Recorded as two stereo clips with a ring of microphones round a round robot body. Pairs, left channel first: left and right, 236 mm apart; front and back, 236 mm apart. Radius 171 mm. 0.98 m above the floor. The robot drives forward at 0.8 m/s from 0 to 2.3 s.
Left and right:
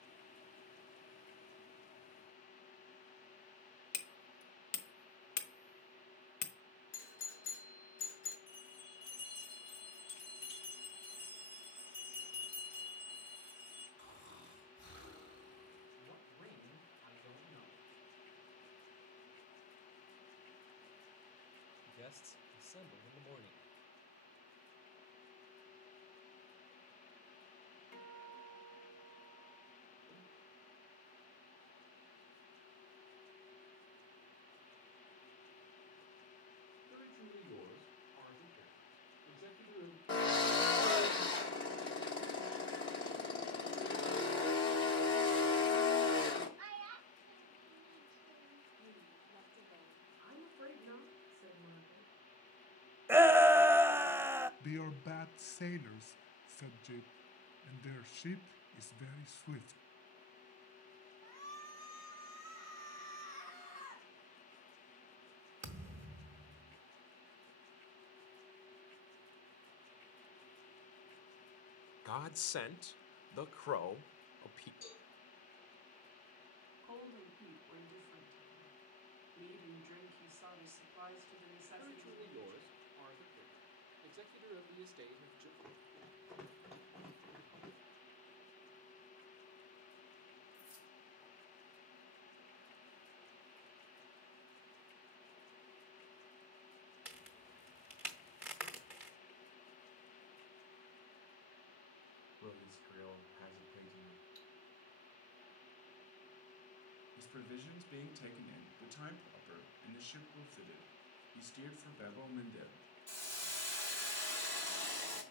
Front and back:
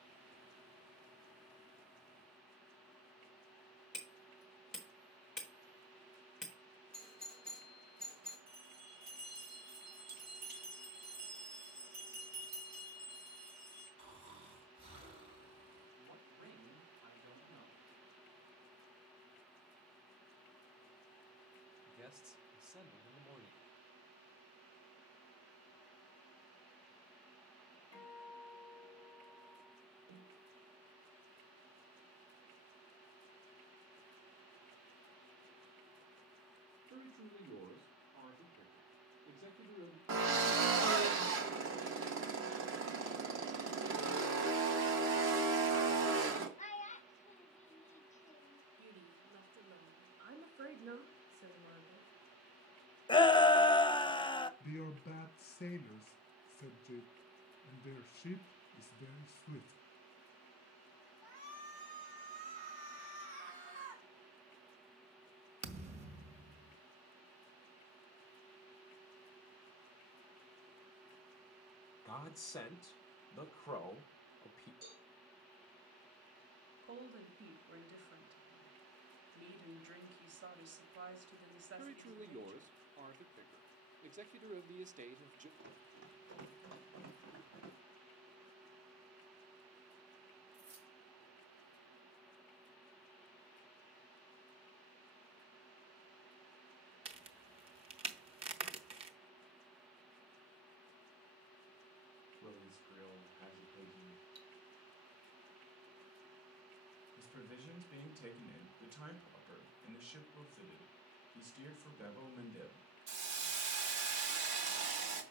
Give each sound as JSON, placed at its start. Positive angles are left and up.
{"t": 3.9, "sound": "hammering", "azimuth_deg": 90, "distance_m": 1.1}
{"t": 6.9, "sound": "a doorbell", "azimuth_deg": 85, "distance_m": 2.5}
{"t": 8.5, "sound": "a bell", "azimuth_deg": 150, "distance_m": 3.5}
{"t": 14.0, "sound": "snoring", "azimuth_deg": 135, "distance_m": 4.5}
{"t": 16.0, "sound": "a man speaking", "azimuth_deg": 145, "distance_m": 3.5}
{"t": 21.9, "sound": "a man speaking", "azimuth_deg": 100, "distance_m": 0.8}
{"t": 27.9, "sound": "a guitar", "azimuth_deg": 105, "distance_m": 1.7}
{"t": 30.1, "sound": "a snare drum", "azimuth_deg": 180, "distance_m": 3.0}
{"t": 36.9, "sound": "a man speaking", "azimuth_deg": 155, "distance_m": 2.5}
{"t": 40.1, "sound": "a drill", "azimuth_deg": 140, "distance_m": 1.1}
{"t": 46.6, "sound": "a child speaking", "azimuth_deg": -65, "distance_m": 0.7}
{"t": 48.8, "sound": "a woman speaking", "azimuth_deg": -155, "distance_m": 1.5}
{"t": 50.2, "sound": "a woman speaking", "azimuth_deg": -150, "distance_m": 1.7}
{"t": 53.1, "sound": "a shout", "azimuth_deg": -25, "distance_m": 0.6}
{"t": 54.6, "sound": "a man speaking", "azimuth_deg": 45, "distance_m": 0.6}
{"t": 61.2, "sound": "a shout", "azimuth_deg": 150, "distance_m": 5.5}
{"t": 65.6, "sound": "a thud", "azimuth_deg": -135, "distance_m": 0.7}
{"t": 72.0, "sound": "a man speaking", "azimuth_deg": 80, "distance_m": 0.5}
{"t": 74.8, "sound": "a cowbell", "azimuth_deg": 125, "distance_m": 3.0}
{"t": 76.8, "sound": "a woman speaking", "azimuth_deg": -165, "distance_m": 2.0}
{"t": 81.8, "sound": "a man speaking", "azimuth_deg": -120, "distance_m": 0.8}
{"t": 85.6, "sound": "running footsteps", "azimuth_deg": 175, "distance_m": 2.0}
{"t": 90.5, "sound": "keys jangling", "azimuth_deg": 165, "distance_m": 5.0}
{"t": 97.0, "sound": "a crack", "azimuth_deg": -160, "distance_m": 0.6}
{"t": 102.4, "sound": "a man speaking", "azimuth_deg": 95, "distance_m": 0.9}
{"t": 104.3, "sound": "cutlery clinking", "azimuth_deg": 150, "distance_m": 1.4}
{"t": 107.2, "sound": "a man speaking", "azimuth_deg": 100, "distance_m": 1.6}
{"t": 113.1, "sound": "a hiss", "azimuth_deg": 165, "distance_m": 1.8}